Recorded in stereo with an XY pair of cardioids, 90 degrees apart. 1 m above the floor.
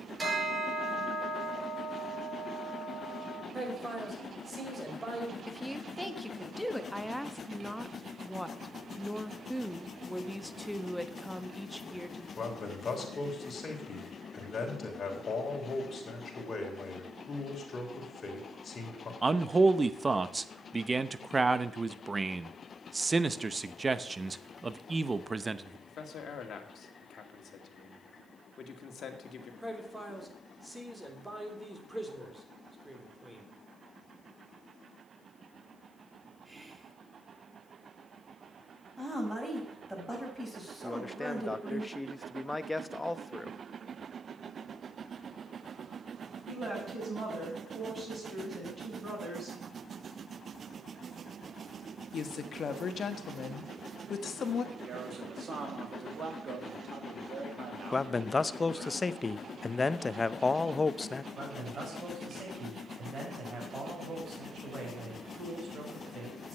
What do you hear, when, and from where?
0.2 s a bell: 25° right, 5.5 m
3.5 s a man speaking: 30° right, 4 m
5.5 s a woman speaking: 5° left, 1.5 m
6.9 s a woman speaking: 5° left, 1.0 m
12.4 s a man speaking: 45° left, 3.5 m
19.2 s a man speaking: 25° right, 0.7 m
25.9 s a man speaking: 65° left, 1.9 m
29.6 s a man speaking: 5° right, 3 m
36.5 s whispering: 20° right, 2.5 m
39.0 s a woman speaking: 5° right, 5 m
40.8 s a man speaking: 15° left, 0.9 m
46.5 s a woman speaking: 40° right, 6 m
52.1 s a woman speaking: 55° left, 1.4 m
54.7 s a man speaking: 55° right, 2 m
57.9 s a man speaking: 30° left, 0.6 m
61.4 s a man speaking: 40° right, 5.5 m